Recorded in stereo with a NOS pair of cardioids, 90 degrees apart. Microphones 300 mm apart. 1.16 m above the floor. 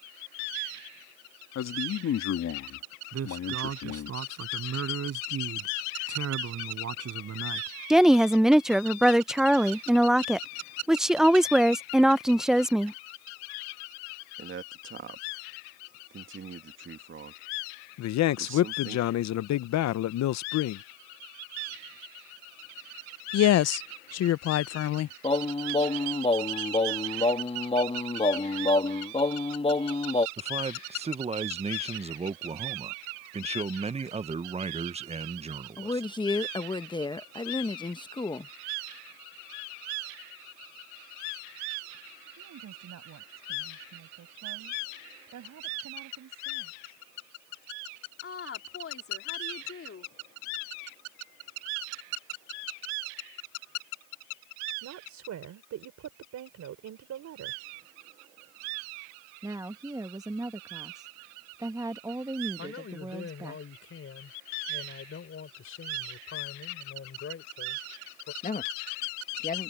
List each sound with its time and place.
1.6 s a man speaking: 60° left
3.1 s a man speaking: 55° right
7.9 s a woman speaking: straight ahead
14.4 s a man speaking: 40° right
18.0 s a man speaking: 70° left
23.3 s a woman speaking: 60° left
25.2 s singing: 20° left
30.4 s a man speaking: 20° right
35.8 s a woman speaking: 15° left
42.4 s a woman speaking: 65° right
48.2 s a woman speaking: 45° left
54.8 s a woman speaking: 65° right
59.4 s a woman speaking: 10° right
62.6 s a man speaking: 45° left
68.4 s a man speaking: 25° left